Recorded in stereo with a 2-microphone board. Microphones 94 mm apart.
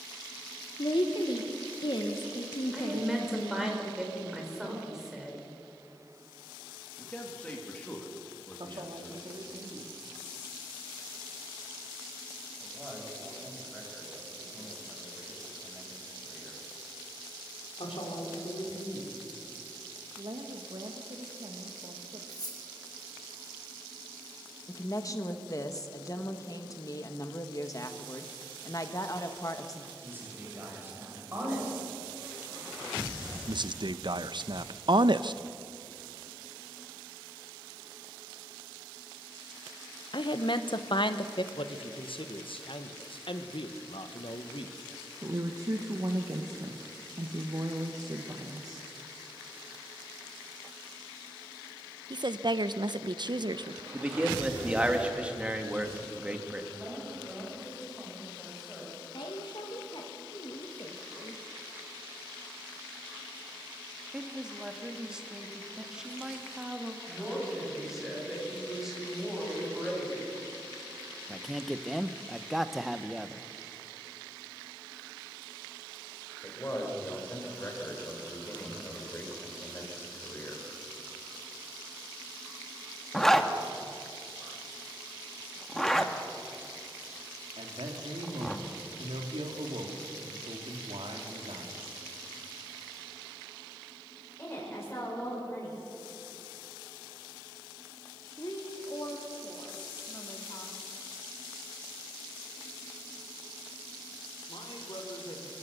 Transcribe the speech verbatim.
Lately is getting I had meant to find the fifty myself, he said. You can't say for sure, was the answer. Land of Bradford Canyon for ships. In connection with this, a gentleman came to me a number of years afterward, and I got out a part of some... Honest. Missus Dave Dyer snapped. Honest. I had meant to find the fifth. What did you consider it scandalous and really not in all reason? But we were two to one against him, and he loyally stood by us. He says beggars mustn't be choosers. To begin with, the Irish missionary work in Great Britain. In his letter, he stated that she might have a... He said that he was morally brave. If I can't get them, I've got to have the other. It was an authentic record of the beginning of a great convention career. And that same morning, Pinocchio awoke and opened wide his eyes. In it, I saw a lone birdie. Three or four, murmured Tom. My brothers and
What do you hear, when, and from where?
0.8 s a woman speaking: 55° left (ahead or behind), 1.2 m
2.7 s a woman speaking: 5° right (ahead or behind), 4 m
7.0 s a man speaking: 15° left (ahead or behind), 2 m
8.6 s a man speaking: 55° right (ahead or behind), 1.9 m
12.6 s a man speaking: 5° right (ahead or behind), 6 m
17.8 s a man speaking: 85° left, 3 m
20.2 s a woman speaking: 65° right (ahead or behind), 1.7 m
22.3 s cutlery clinking: 45° left (ahead or behind), 3.5 m
24.7 s a woman speaking: 40° left (ahead or behind), 1.4 m
30.0 s a man speaking: 25° right (ahead or behind), 7 m
33.5 s a man speaking: 55° right (ahead or behind), 0.6 m
40.1 s a woman speaking: 60° left (ahead or behind), 0.9 m
41.5 s a man speaking: 70° left (ahead or behind), 1.1 m
45.2 s a woman speaking: 40° right (ahead or behind), 1.4 m
52.1 s a woman speaking: 55° right (ahead or behind), 0.7 m
53.9 s a man speaking: 15° right (ahead or behind), 1.9 m
56.7 s a woman speaking: 5° right (ahead or behind), 6.5 m
59.1 s a woman speaking: 55° left (ahead or behind), 1.6 m
64.1 s a woman speaking: 10° right (ahead or behind), 2.0 m
67.1 s a woman speaking: 5° right (ahead or behind), 9 m
71.3 s a man speaking: centre (ahead or behind), 0.7 m
76.4 s a man speaking: 25° left (ahead or behind), 4 m
83.1 s a zipper: 5° left (ahead or behind), 1.2 m
87.6 s a man speaking: 80° right, 3 m
94.4 s a woman speaking: 25° left (ahead or behind), 5.5 m
98.4 s a woman speaking: 40° left (ahead or behind), 3 m
104.5 s a man speaking: 70° left (ahead or behind), 3.5 m